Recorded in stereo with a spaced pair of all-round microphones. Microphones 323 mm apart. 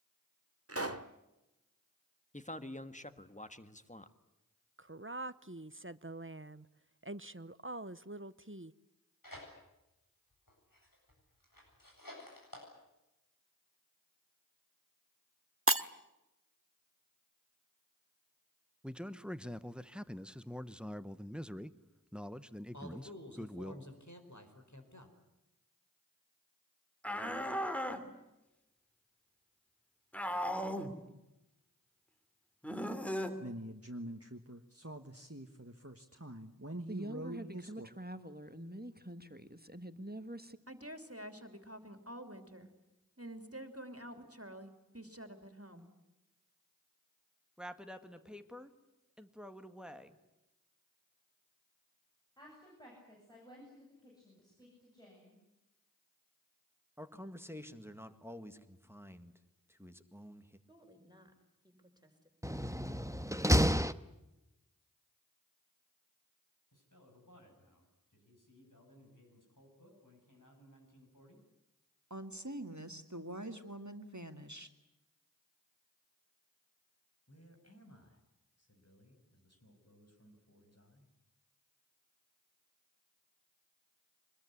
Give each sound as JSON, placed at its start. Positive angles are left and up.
{"t": 0.7, "sound": "a pop", "side_deg": -45, "distance_m": 1.2}
{"t": 2.3, "sound": "a man speaking", "side_deg": 20, "distance_m": 1.5}
{"t": 4.8, "sound": "a woman speaking", "side_deg": -40, "distance_m": 0.8}
{"t": 9.2, "sound": "tearing paper", "side_deg": 85, "distance_m": 8.5}
{"t": 15.7, "sound": "breaking glass", "side_deg": -40, "distance_m": 1.0}
{"t": 18.8, "sound": "a man speaking", "side_deg": -5, "distance_m": 0.9}
{"t": 22.7, "sound": "a man speaking", "side_deg": 60, "distance_m": 4.5}
{"t": 27.0, "sound": "a shout", "side_deg": 5, "distance_m": 3.0}
{"t": 33.4, "sound": "a man speaking", "side_deg": -45, "distance_m": 1.4}
{"t": 36.9, "sound": "a woman speaking", "side_deg": -30, "distance_m": 1.5}
{"t": 40.7, "sound": "a woman speaking", "side_deg": -45, "distance_m": 3.0}
{"t": 47.6, "sound": "a woman speaking", "side_deg": 0, "distance_m": 1.9}
{"t": 52.4, "sound": "a woman speaking", "side_deg": 10, "distance_m": 8.5}
{"t": 57.0, "sound": "a man speaking", "side_deg": -5, "distance_m": 1.9}
{"t": 60.7, "sound": "a woman speaking", "side_deg": -10, "distance_m": 5.0}
{"t": 62.4, "sound": "a door slam", "side_deg": -10, "distance_m": 0.8}
{"t": 66.7, "sound": "a man speaking", "side_deg": 70, "distance_m": 9.5}
{"t": 72.1, "sound": "a woman speaking", "side_deg": -60, "distance_m": 2.0}
{"t": 77.3, "sound": "a man speaking", "side_deg": 50, "distance_m": 6.0}